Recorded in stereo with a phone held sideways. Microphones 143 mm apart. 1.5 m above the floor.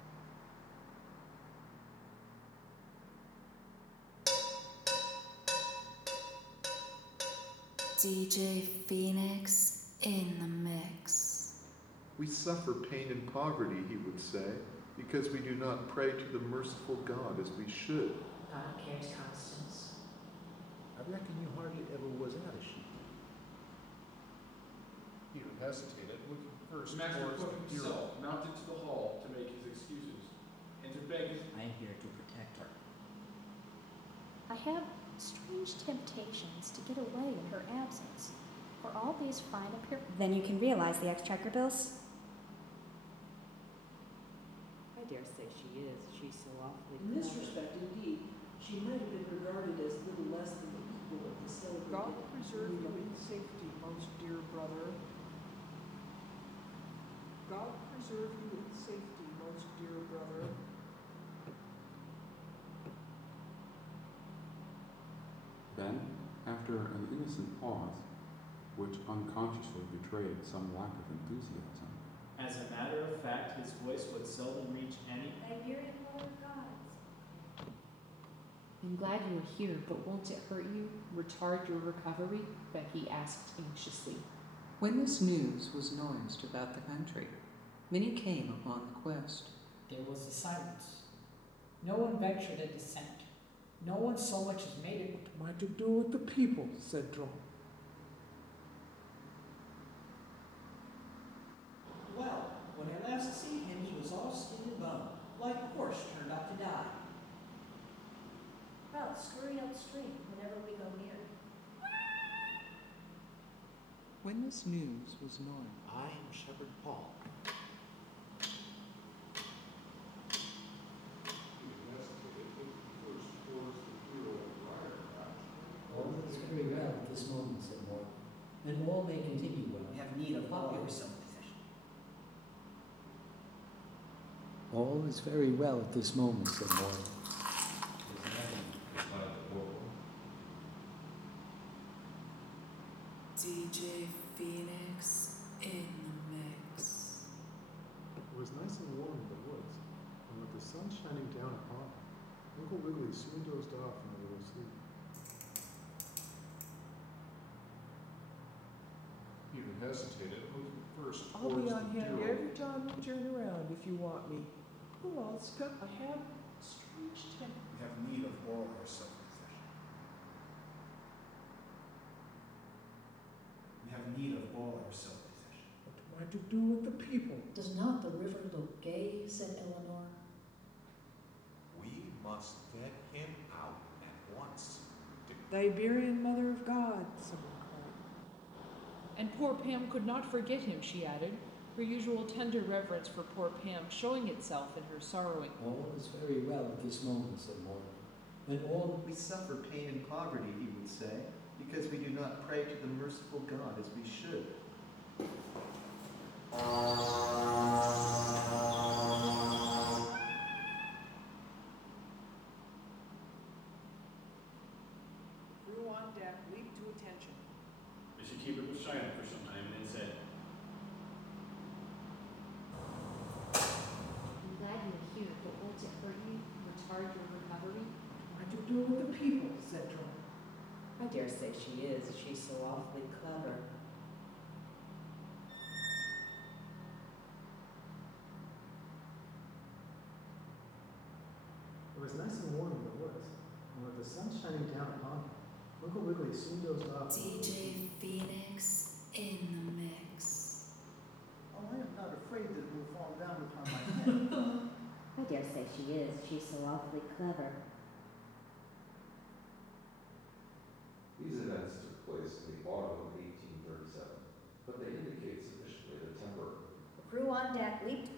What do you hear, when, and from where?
4.3 s dishes clattering: centre (ahead or behind), 2.5 m
8.0 s a woman speaking: 25° right (ahead or behind), 0.7 m
12.2 s a man speaking: 15° right (ahead or behind), 1.1 m
18.5 s a woman speaking: centre (ahead or behind), 1.6 m
21.0 s a man speaking: 20° left (ahead or behind), 1.0 m
22.9 s an explosion: 45° right (ahead or behind), 3.5 m
25.3 s a man speaking: 30° left (ahead or behind), 1.3 m
26.9 s a man speaking: 10° left (ahead or behind), 4 m
31.5 s a man speaking: 15° left (ahead or behind), 0.7 m
34.5 s a woman speaking: 25° right (ahead or behind), 0.7 m
40.1 s a woman speaking: 35° right (ahead or behind), 0.6 m
45.0 s a woman speaking: 55° right (ahead or behind), 0.9 m
47.0 s a woman speaking: 85° left, 4 m
51.9 s a woman speaking: 10° right (ahead or behind), 1.1 m
57.5 s a woman speaking: 20° left (ahead or behind), 1.2 m
60.4 s a whoosh: 10° left (ahead or behind), 0.6 m
65.7 s a man speaking: 35° left (ahead or behind), 1.2 m
72.4 s a man speaking: 30° left (ahead or behind), 3 m
75.4 s a woman speaking: 70° left (ahead or behind), 3 m
78.8 s a woman speaking: 50° right (ahead or behind), 0.6 m
84.8 s a woman speaking: 35° right (ahead or behind), 0.9 m
89.9 s a man speaking: 50° left (ahead or behind), 2 m
95.1 s a woman speaking: 35° right (ahead or behind), 0.7 m
102.1 s a man speaking: 50° left (ahead or behind), 5 m
108.9 s a woman speaking: 10° right (ahead or behind), 4 m
111.8 s singing: 35° right (ahead or behind), 0.7 m
114.2 s a woman speaking: 55° left (ahead or behind), 0.5 m
115.8 s a man speaking: 55° left (ahead or behind), 0.9 m
117.2 s ticking: 15° right (ahead or behind), 0.9 m
121.6 s a man speaking: 55° right (ahead or behind), 5 m
125.9 s a man speaking: 80° left, 3 m
129.9 s a man speaking: 5° right (ahead or behind), 3 m
134.7 s a man speaking: 25° right (ahead or behind), 0.5 m
136.4 s chewing: 15° right (ahead or behind), 0.5 m
138.1 s a man speaking: 85° left, 5 m
143.4 s a woman speaking: 60° left (ahead or behind), 1.5 m
148.3 s a man speaking: 50° left (ahead or behind), 1.2 m
155.1 s a crack: 40° left (ahead or behind), 1.0 m
159.5 s a man speaking: 45° left (ahead or behind), 1.8 m
161.3 s a woman speaking: 15° left (ahead or behind), 0.7 m
165.8 s a woman speaking: 35° right (ahead or behind), 1.3 m
167.7 s a man speaking: 25° left (ahead or behind), 2.5 m
173.8 s a man speaking: 15° right (ahead or behind), 3.5 m
175.9 s a woman speaking: 60° left (ahead or behind), 1.4 m
177.6 s a woman speaking: 75° right (ahead or behind), 1.9 m
181.7 s a man speaking: 45° left (ahead or behind), 1.4 m
185.5 s a woman speaking: 60° left (ahead or behind), 0.6 m
189.2 s a woman speaking: 45° right (ahead or behind), 0.7 m
195.6 s a man speaking: 35° left (ahead or behind), 2.5 m
199.0 s a man speaking: 15° right (ahead or behind), 2.5 m
205.2 s running footsteps: 45° left (ahead or behind), 3.5 m; by 206.3 s 30° left (ahead or behind), 2 m
206.5 s a bird: 45° left (ahead or behind), 3 m
210.1 s singing: 45° right (ahead or behind), 0.8 m
215.5 s a woman speaking: 70° right (ahead or behind), 1.0 m
218.2 s a man speaking: 15° left (ahead or behind), 5 m
222.7 s a splash: 60° left (ahead or behind), 3 m
224.4 s a woman speaking: 60° left (ahead or behind), 1.0 m
228.1 s a woman speaking: 75° left (ahead or behind), 4 m
231.0 s a woman speaking: 70° left (ahead or behind), 2.5 m
235.5 s a squeak: 60° right (ahead or behind), 3.5 m
241.9 s a man speaking: 35° left (ahead or behind), 1.6 m
247.1 s a woman speaking: 65° right (ahead or behind), 1.9 m
251.5 s a man speaking: 20° left (ahead or behind), 2.5 m
253.7 s a giggle: 65° left (ahead or behind), 2.5 m
255.2 s a woman speaking: 55° left (ahead or behind), 0.8 m
261.2 s a man speaking: 20° right (ahead or behind), 5 m
267.0 s a woman speaking: 35° left (ahead or behind), 1.5 m